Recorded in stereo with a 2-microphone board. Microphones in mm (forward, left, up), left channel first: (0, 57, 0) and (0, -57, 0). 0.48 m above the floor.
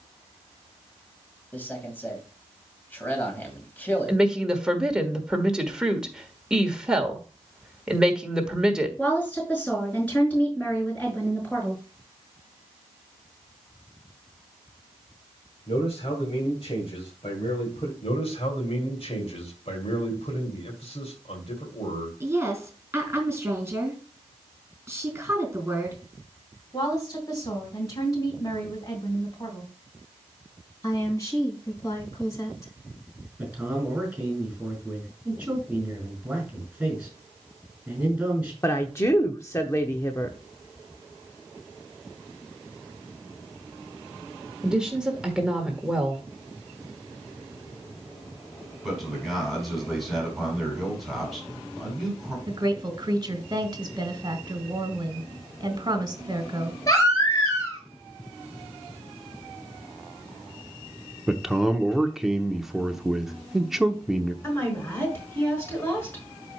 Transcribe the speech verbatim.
The second said, "Tread on him and kill him." In making the forbidden the permitted fruit, Eve fell. In making the permitted... Wallace took the sword and turned to meet Murray with Edwin in the portal. Notice how the meaning changes by merely put. Notice how the meaning changes by merely putting the emphasis on different words. Yes, I I'm a stranger. She caught at the word. Wallace took the sword and turned to meet Murray with Edwin in the portal. "I am she," replied Cosette. But Tom overcame me forthwith and choked me nearly black in the face, and indulged. "But I do," said Lady Hibbert. Conditions of economic wealth. But to the gods, as they sat upon their hilltops, a new corn. The grateful creature thanked his benefactor warmly and promised Thergo. But Tom overcame me forthwith and choked me near. "Am I bad?" he asked at last.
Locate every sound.
1.5 s a man speaking: 15° left (ahead or behind), 3 m
4.1 s a woman speaking: 5° right (ahead or behind), 1.5 m
9.0 s a woman speaking: 15° left (ahead or behind), 5.5 m
15.7 s a man speaking: 55° left (ahead or behind), 2.5 m
18.0 s a man speaking: 60° left (ahead or behind), 2.5 m
22.2 s a woman speaking: 20° right (ahead or behind), 3.5 m
26.7 s a woman speaking: 35° left (ahead or behind), 3 m
30.8 s a woman speaking: 30° left (ahead or behind), 4 m
33.4 s a man speaking: 10° right (ahead or behind), 5.5 m
38.6 s a woman speaking: 25° left (ahead or behind), 0.8 m
44.6 s a woman speaking: 5° right (ahead or behind), 1.4 m
48.8 s a man speaking: centre (ahead or behind), 5 m
52.5 s a woman speaking: 35° right (ahead or behind), 1.9 m
56.9 s a baby crying: 30° left (ahead or behind), 4.5 m
61.3 s a man speaking: 5° right (ahead or behind), 0.8 m
64.4 s a woman speaking: 15° left (ahead or behind), 6 m